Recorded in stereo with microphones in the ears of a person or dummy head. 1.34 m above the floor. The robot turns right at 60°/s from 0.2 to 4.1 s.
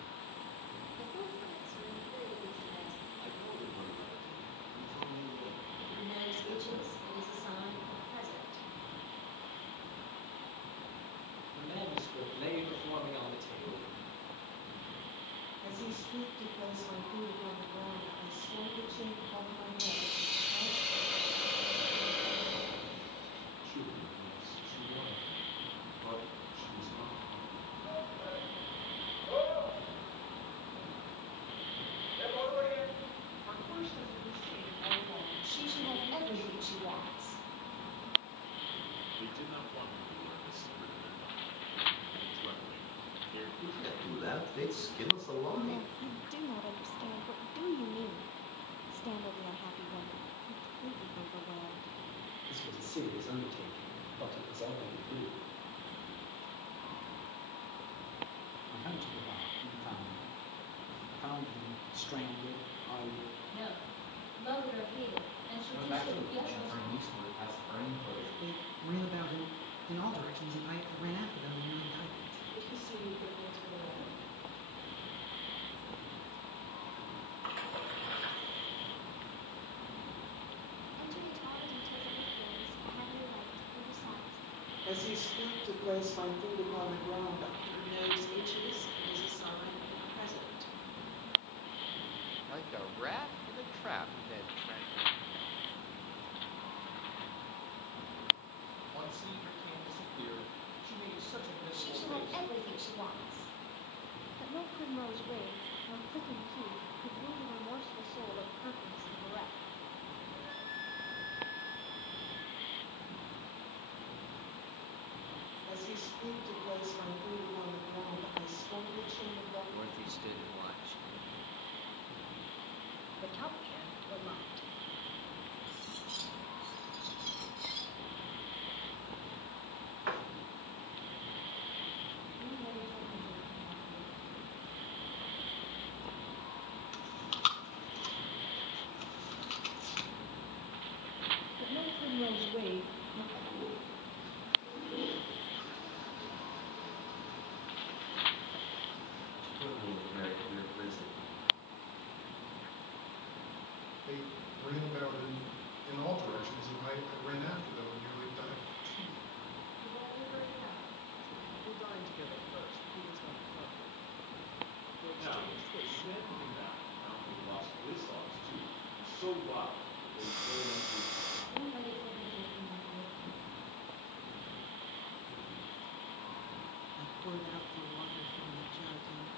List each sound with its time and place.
0.9 s a woman speaking: 80° left, 4 m; by 3.1 s 155° right, 4 m
3.2 s a man speaking: 145° right, 2 m; by 6.8 s 90° right, 2 m
5.8 s a woman speaking: 25° right (ahead or behind), 2.5 m
11.6 s a man speaking: 70° right (ahead or behind), 4.5 m
15.6 s a woman speaking: 25° right (ahead or behind), 1.9 m
19.8 s a hiss: centre (ahead or behind), 2 m
23.6 s a man speaking: 80° right, 2.5 m
27.9 s a shout: 5° left (ahead or behind), 4.5 m
33.5 s a woman speaking: 5° right (ahead or behind), 4 m
35.4 s a woman speaking: 25° right (ahead or behind), 1.4 m
39.2 s a man speaking: 75° right (ahead or behind), 1.6 m
43.6 s a man speaking: 10° left (ahead or behind), 2.5 m
45.5 s a woman speaking: 30° left (ahead or behind), 0.5 m
52.5 s a man speaking: 30° right (ahead or behind), 3 m
58.7 s a man speaking: 15° left (ahead or behind), 1.0 m
63.5 s a woman speaking: 5° left (ahead or behind), 3 m
65.7 s a man speaking: 15° right (ahead or behind), 4.5 m
68.4 s a man speaking: 45° right (ahead or behind), 0.8 m
72.5 s a woman speaking: 45° right (ahead or behind), 4 m
77.4 s a splash: 60° right (ahead or behind), 1.3 m
81.0 s a woman speaking: 65° right (ahead or behind), 0.9 m
84.8 s a woman speaking: 20° right (ahead or behind), 4 m
87.6 s a woman speaking: 85° right, 2.5 m
92.5 s a man speaking: 5° right (ahead or behind), 0.5 m
98.9 s a man speaking: 25° right (ahead or behind), 1.0 m
101.7 s a woman speaking: 5° left (ahead or behind), 1.9 m
104.4 s a woman speaking: 15° left (ahead or behind), 0.7 m
110.3 s a flute: 50° right (ahead or behind), 3 m
115.7 s a woman speaking: 30° right (ahead or behind), 5 m
119.7 s a man speaking: 55° right (ahead or behind), 0.5 m
123.2 s a woman speaking: 10° left (ahead or behind), 1.3 m
125.7 s cutlery clinking: 45° right (ahead or behind), 2 m
130.1 s a door slam: 50° right (ahead or behind), 0.9 m
132.4 s a woman speaking: 10° right (ahead or behind), 1.2 m
136.9 s chewing: 30° left (ahead or behind), 0.6 m
141.6 s a woman speaking: 40° right (ahead or behind), 1.0 m
143.3 s a toilet flushing: 10° right (ahead or behind), 0.8 m
149.4 s a man speaking: 5° left (ahead or behind), 3 m
154.1 s a man speaking: 65° right (ahead or behind), 5 m
159.8 s a woman speaking: 75° right (ahead or behind), 4.5 m
161.6 s a woman speaking: 40° left (ahead or behind), 0.8 m
165.2 s a man speaking: 70° right (ahead or behind), 3.5 m
170.2 s a drill: 75° right (ahead or behind), 4 m
171.5 s a woman speaking: 5° right (ahead or behind), 1.8 m
177.0 s a woman speaking: 25° left (ahead or behind), 0.7 m